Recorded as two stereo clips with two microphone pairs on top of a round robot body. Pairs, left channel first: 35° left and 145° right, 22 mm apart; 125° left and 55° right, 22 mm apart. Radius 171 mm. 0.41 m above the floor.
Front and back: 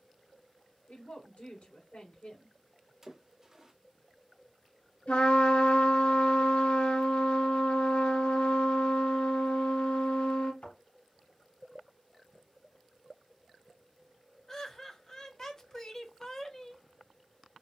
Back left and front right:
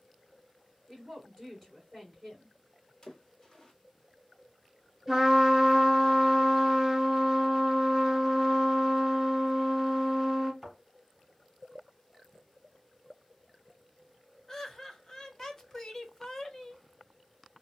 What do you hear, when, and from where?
0.9 s a woman speaking: 50° left, 3 m
3.0 s a splash: 160° left, 1.6 m
5.1 s a trumpet: 25° left, 2.5 m
10.6 s a thud: 45° left, 3 m
14.5 s laughter: 75° left, 1.4 m